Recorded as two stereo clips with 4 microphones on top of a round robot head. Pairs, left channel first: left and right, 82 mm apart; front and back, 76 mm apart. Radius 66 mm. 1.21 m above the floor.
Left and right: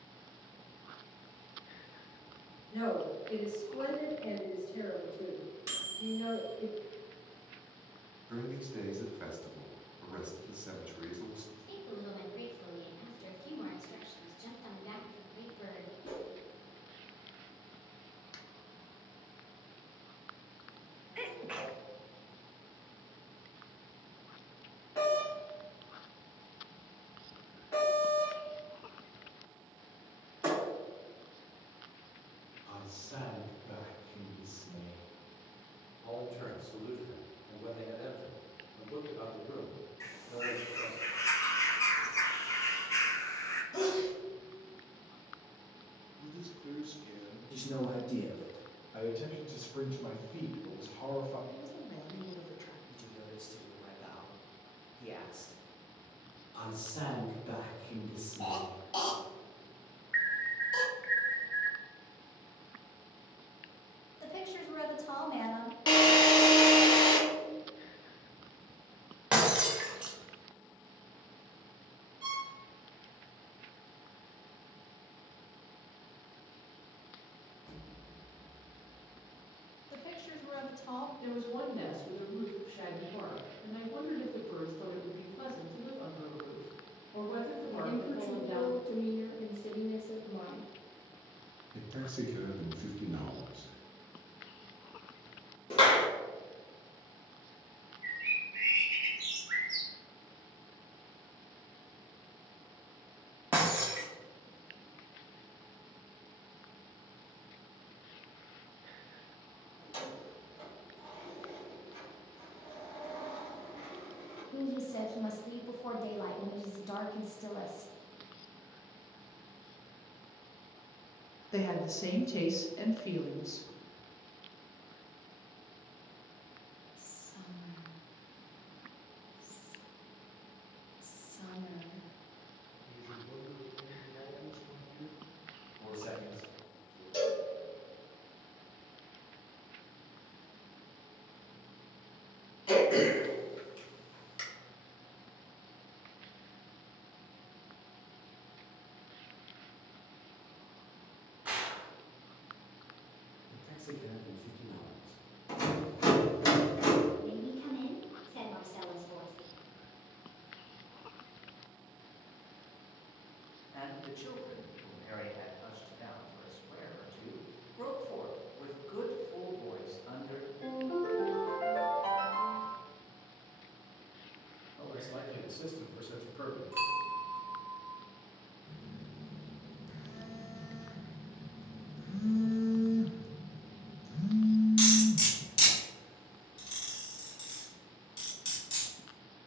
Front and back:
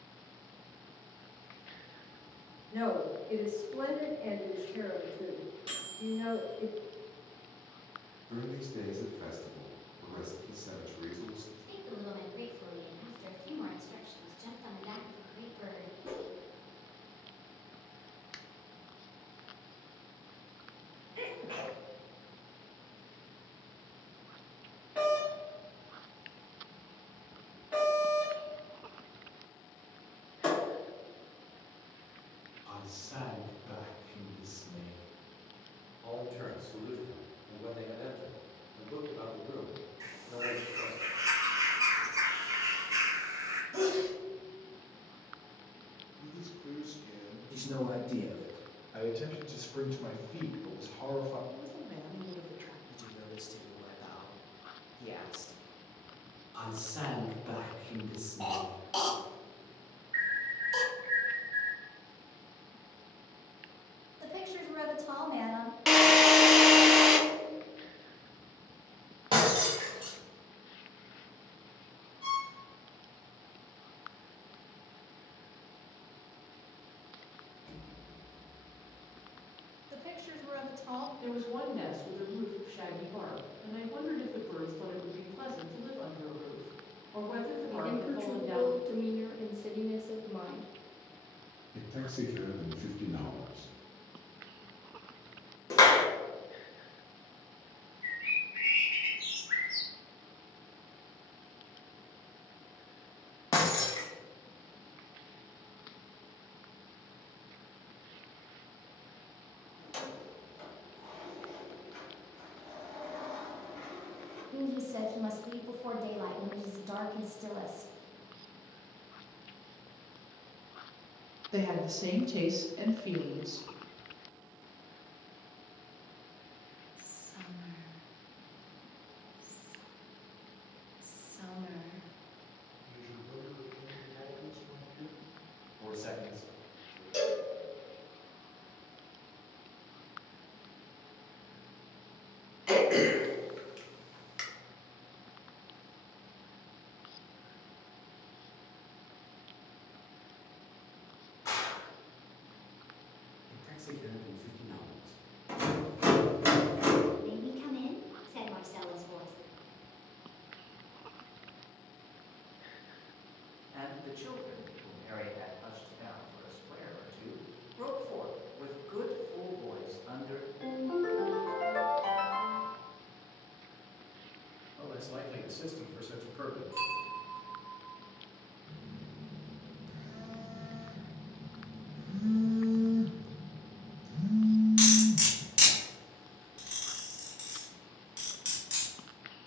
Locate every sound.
2.7 s a woman speaking: 115° left, 1.7 m
5.7 s a microwave: 145° right, 0.7 m
8.3 s a man speaking: 160° right, 1.2 m
11.6 s a woman speaking: 135° left, 1.6 m
16.0 s a whoosh: 120° left, 1.5 m
18.3 s a finger snap: 80° left, 0.5 m
21.1 s a sneeze: 165° right, 0.6 m
24.9 s a doorbell: 125° left, 1.4 m
30.4 s a thud: 75° right, 0.7 m
32.6 s a man speaking: 90° left, 1.8 m
36.0 s a man speaking: 75° left, 1.0 m
40.0 s a bird: 140° left, 0.6 m
43.7 s a sneeze: 130° left, 1.2 m
46.2 s a man speaking: 60° right, 0.7 m
47.5 s a man speaking: 125° left, 0.7 m
48.9 s a man speaking: 80° left, 1.5 m
51.5 s a woman speaking: 120° left, 0.7 m
52.9 s a man speaking: 10° left, 0.7 m
56.5 s a man speaking: 105° left, 1.7 m
58.4 s a cough: 90° left, 1.3 m
60.1 s an alarm: 170° left, 0.6 m
64.2 s a woman speaking: 140° left, 0.9 m
65.9 s a drill: 95° left, 0.7 m
69.3 s breaking glass: 165° right, 1.1 m
72.2 s a violin: 130° right, 0.9 m
77.7 s an explosion: 75° left, 0.7 m
79.9 s a woman speaking: 130° left, 0.7 m
81.2 s a woman speaking: 105° left, 1.3 m
87.7 s a woman speaking: 95° left, 0.5 m
91.7 s a man speaking: 130° right, 0.8 m
95.7 s a clap: 45° left, 0.7 m
98.0 s a bird: 115° right, 0.8 m
103.5 s breaking glass: 30° right, 0.5 m
109.8 s keys jangling: 85° left, 1.7 m
114.5 s a woman speaking: 135° left, 0.5 m
121.5 s a woman speaking: 140° left, 0.8 m
127.0 s whispering: 110° left, 0.6 m
132.8 s a man speaking: 135° left, 1.6 m
135.8 s a man speaking: 75° left, 1.4 m
137.1 s a cowbell: 100° left, 2.0 m
142.7 s throat clearing: 100° left, 1.2 m
151.4 s a gunshot: 25° right, 0.6 m
153.5 s a man speaking: 100° left, 1.8 m
155.5 s a rattle: 125° left, 1.1 m
157.2 s a woman speaking: 90° left, 1.6 m
163.7 s a man speaking: 130° left, 1.3 m
170.6 s a ringtone: 90° left, 1.6 m
174.8 s a man speaking: 120° left, 1.4 m
176.7 s a bell: 140° right, 0.7 m
178.7 s a phone buzzing: 145° left, 0.5 m
184.8 s cutlery clinking: 105° left, 1.9 m